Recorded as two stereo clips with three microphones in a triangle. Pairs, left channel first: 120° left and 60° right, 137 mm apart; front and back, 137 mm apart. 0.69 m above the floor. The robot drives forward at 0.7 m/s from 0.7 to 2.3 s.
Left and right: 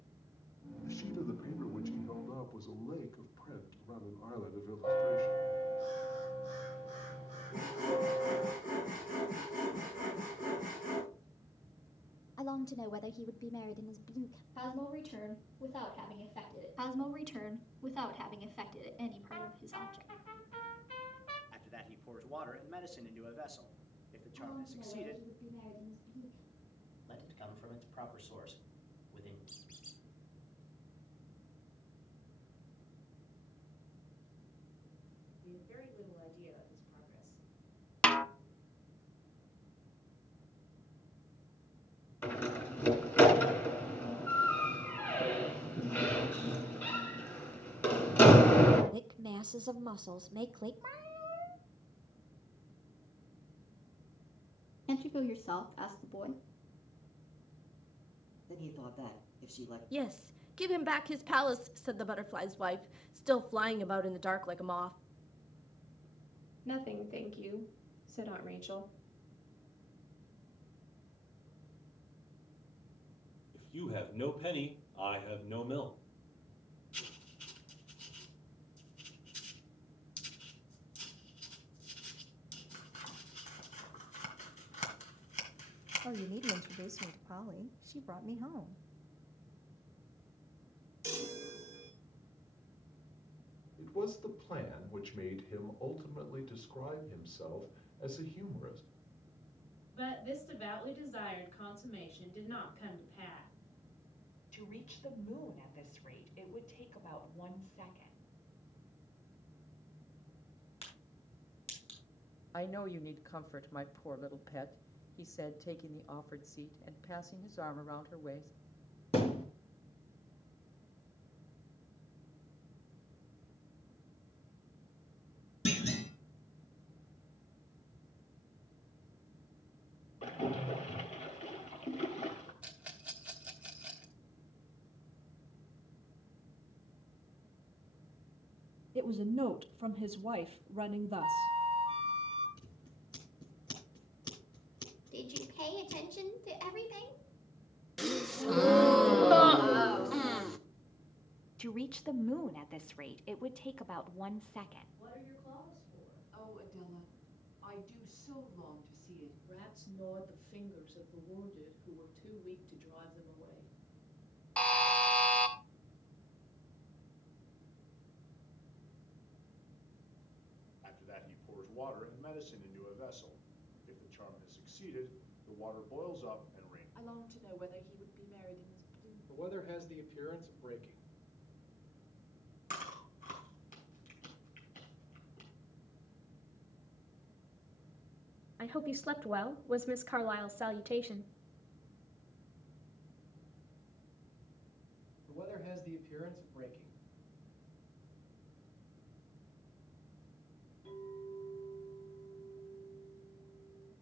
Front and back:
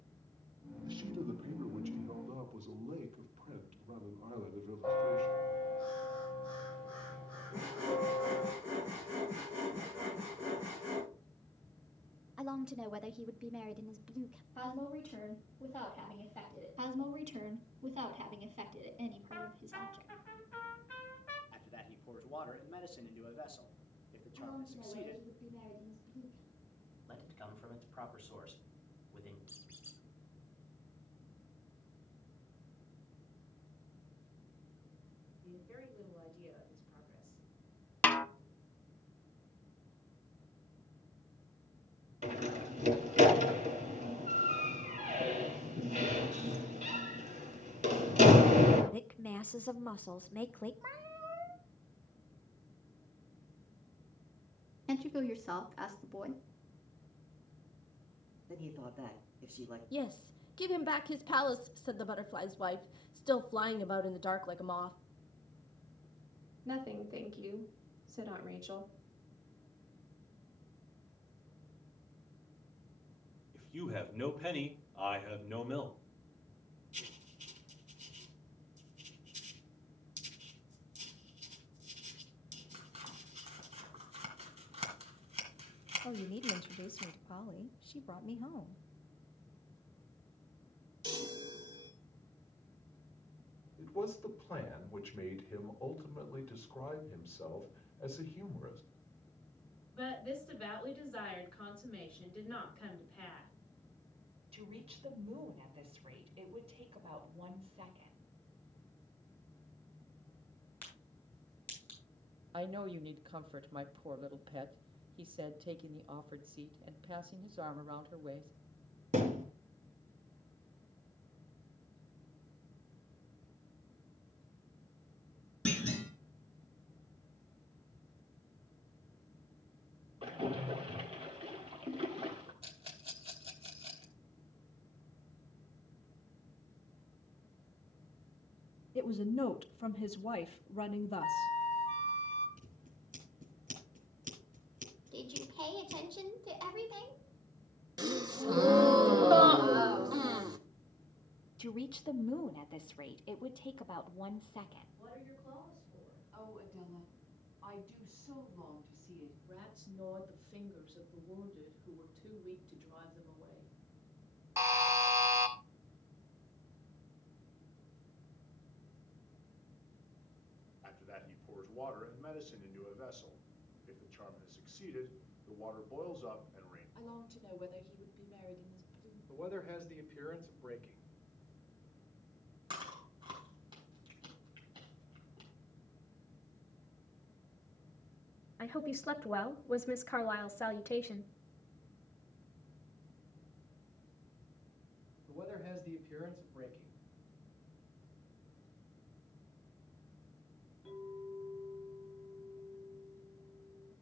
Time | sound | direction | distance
0.8 | a man speaking | 165° left | 1.0 m
4.8 | a bell | 80° left | 7.5 m
7.5 | sawing | 105° left | 8 m
12.4 | a woman speaking | 105° left | 0.7 m
14.6 | a woman speaking | 80° left | 3 m
16.8 | a woman speaking | 155° right | 2.0 m
19.3 | a trumpet | 75° left | 2.5 m
21.5 | a man speaking | 30° left | 1.4 m
24.4 | a woman speaking | 65° left | 4.5 m
27.0 | a man speaking | 80° left | 4 m
29.5 | a squeak | 105° left | 1.4 m
35.4 | a woman speaking | 85° left | 7.5 m
38.0 | a snare drum | 55° left | 0.6 m
42.2 | a door slam | 170° right | 2.5 m
48.9 | a woman speaking | 70° right | 0.6 m
50.8 | a cat meowing | 120° right | 1.2 m
54.9 | a woman speaking | 90° left | 0.8 m
58.5 | a man speaking | 110° left | 1.7 m
59.9 | a woman speaking | 20° left | 0.6 m
66.7 | a woman speaking | 120° left | 2 m
73.5 | a man speaking | 90° left | 1.7 m
76.9 | writing | 160° right | 1.9 m
82.7 | scissors | 145° left | 2.0 m
86.0 | a woman speaking | 5° right | 0.7 m
91.0 | a chime | 125° right | 1.1 m
93.8 | a man speaking | 70° left | 3.5 m
99.9 | a woman speaking | 80° left | 7.5 m
104.5 | a woman speaking | 140° left | 3 m
110.8 | a crack | 75° left | 5.5 m
112.5 | a woman speaking | 170° left | 0.7 m
119.1 | a thud | 160° left | 2 m
125.7 | a clunk | 80° left | 3 m
130.2 | a splash | 145° left | 1.5 m
132.6 | a rattle | 140° right | 1.1 m
138.9 | a woman speaking | 30° right | 0.7 m
141.2 | a flute | 15° right | 1.2 m
142.6 | scissors | 175° left | 3.5 m
145.1 | a woman speaking | 130° left | 2 m
148.0 | a gasp | 150° right | 0.6 m
151.6 | a woman speaking | 40° left | 0.8 m
155.0 | a woman speaking | 80° left | 5.5 m
156.3 | a woman speaking | 100° left | 6 m
159.5 | a woman speaking | 100° left | 7 m
164.6 | a buzzer | straight behind | 0.8 m
170.8 | a man speaking | 85° left | 2.5 m
176.9 | a woman speaking | 50° left | 2.5 m
179.3 | a man speaking | 80° left | 1.9 m
182.7 | chewing | 125° left | 3.5 m
188.6 | a woman speaking | 25° right | 0.7 m
195.3 | a man speaking | 100° left | 5.5 m
200.8 | a clink | 85° left | 7 m